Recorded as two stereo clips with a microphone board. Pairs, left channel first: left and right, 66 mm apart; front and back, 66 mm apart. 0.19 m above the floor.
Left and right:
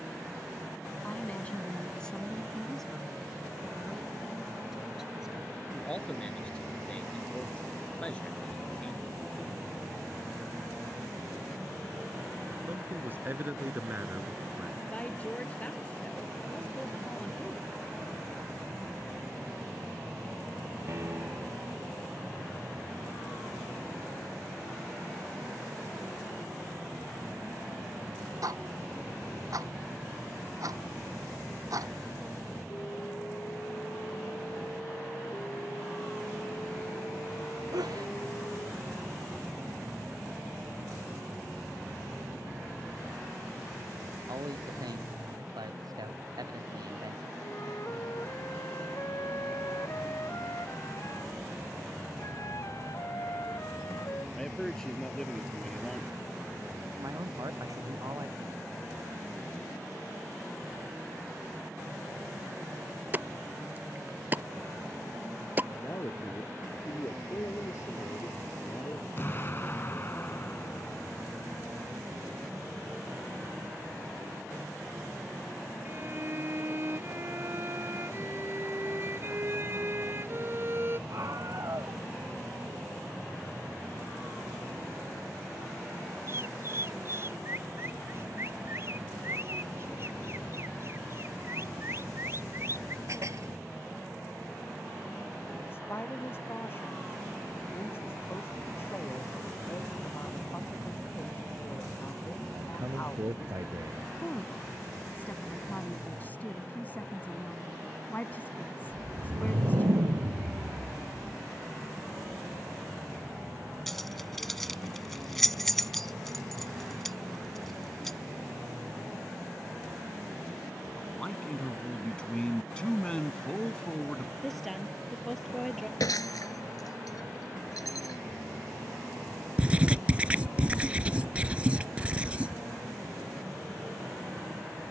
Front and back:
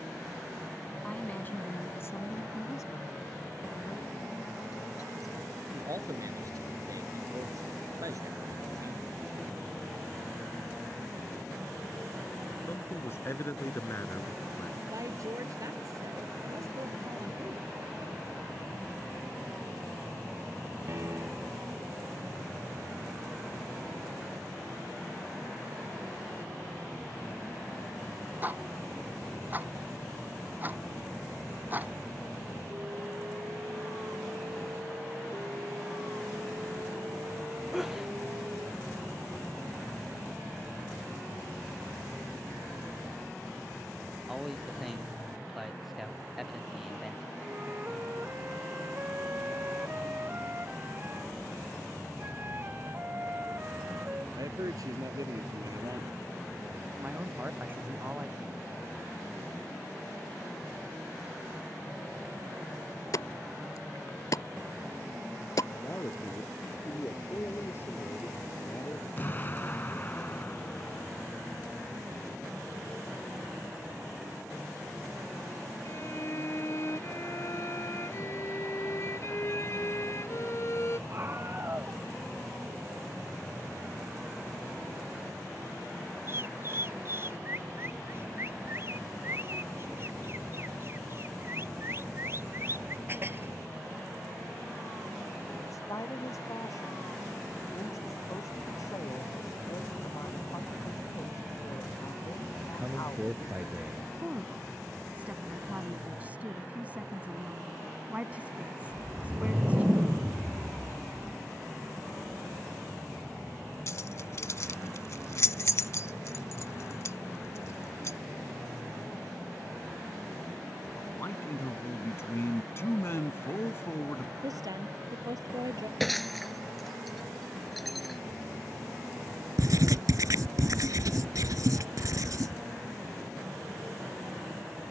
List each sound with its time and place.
1.0 s a woman speaking: 55° left; by 5.6 s 10° right
5.7 s a man speaking: 160° left
12.7 s a man speaking: 40° right
14.9 s a woman speaking: 155° left
20.9 s a piano: 130° right
28.4 s ticking: 115° right
32.7 s an alarm: 135° left
37.7 s a sneeze: 95° right
44.1 s a man speaking: 90° right
47.4 s a flute: 125° left
54.4 s a man speaking: 170° left
57.0 s a man speaking: 120° right
63.1 s a pop: 30° right
65.8 s a man speaking: 55° left
69.2 s an explosion: 50° left
75.8 s a violin: 40° right
81.1 s a scream: 125° right
86.3 s a bird: 135° right
93.1 s dishes clattering: 125° right
95.6 s a woman speaking: 35° left
102.5 s a man speaking: 110° right
104.2 s a woman speaking: 130° left
108.9 s a whoosh: 115° right
113.9 s keys jangling: 5° left
120.8 s a man speaking: 25° left
124.4 s a woman speaking: straight behind
126.0 s breaking glass: 90° left
129.6 s writing: 160° right